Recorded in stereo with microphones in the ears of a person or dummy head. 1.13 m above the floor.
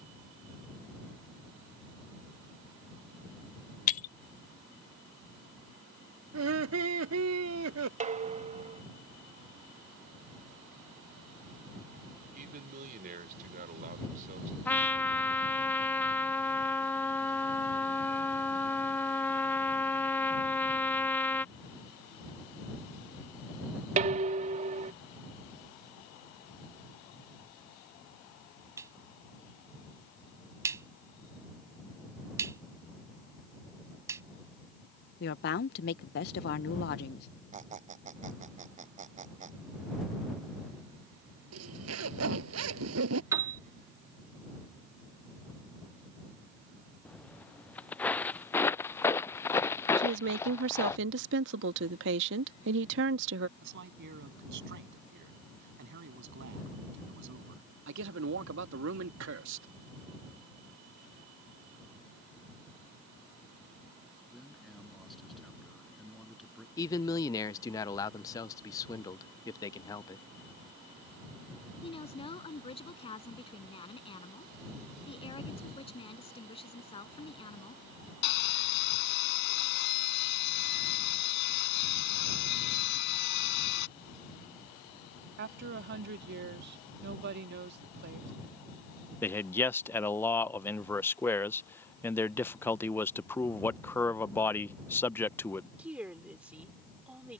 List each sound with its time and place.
3.9 s breaking glass: 35° left (ahead or behind)
6.3 s laughter: 85° right
8.0 s dishes clattering: 25° right (ahead or behind)
12.3 s a man speaking: 55° right (ahead or behind)
14.7 s a trumpet: 20° left (ahead or behind)
24.0 s dishes clattering: 50° right (ahead or behind)
28.8 s a clap: 25° right (ahead or behind)
35.2 s a woman speaking: 50° left (ahead or behind)
37.5 s a squeak: 30° right (ahead or behind)
41.5 s a zipper: 80° right
43.3 s a piano: 25° right (ahead or behind)
47.0 s footsteps: centre (ahead or behind); by 51.0 s 5° left (ahead or behind)
50.0 s a woman speaking: 70° right (ahead or behind)
53.6 s a man speaking: 55° right (ahead or behind)
57.9 s a man speaking: 60° right (ahead or behind)
64.3 s a man speaking: 10° right (ahead or behind)
66.8 s a man speaking: 15° left (ahead or behind)
71.8 s a woman speaking: 40° left (ahead or behind)
78.2 s sawing: 55° left (ahead or behind)
85.4 s a woman speaking: 50° right (ahead or behind)
89.2 s a man speaking: 20° left (ahead or behind)
95.8 s a woman speaking: 15° right (ahead or behind)